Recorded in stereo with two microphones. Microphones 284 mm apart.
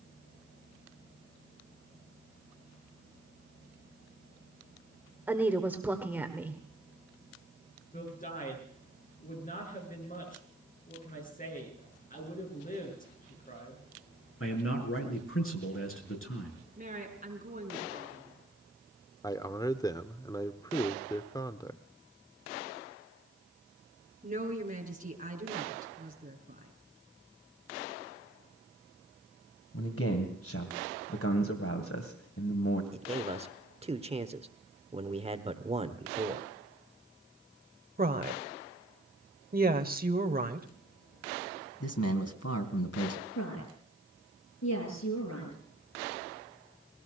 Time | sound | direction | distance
5.3 | a woman speaking | 5° right (ahead or behind) | 1.7 m
7.9 | a man speaking | 30° left (ahead or behind) | 8.5 m
14.4 | a man speaking | 50° left (ahead or behind) | 6 m
16.8 | a woman speaking | 30° right (ahead or behind) | 6 m
19.2 | a man speaking | 15° left (ahead or behind) | 0.7 m
24.2 | a woman speaking | 30° right (ahead or behind) | 5 m
29.7 | a man speaking | 50° left (ahead or behind) | 2.5 m
32.9 | a man speaking | 20° right (ahead or behind) | 1.2 m
38.0 | a woman speaking | 30° right (ahead or behind) | 1.6 m
41.8 | a man speaking | 60° left (ahead or behind) | 3 m
43.4 | a woman speaking | 65° left (ahead or behind) | 9.5 m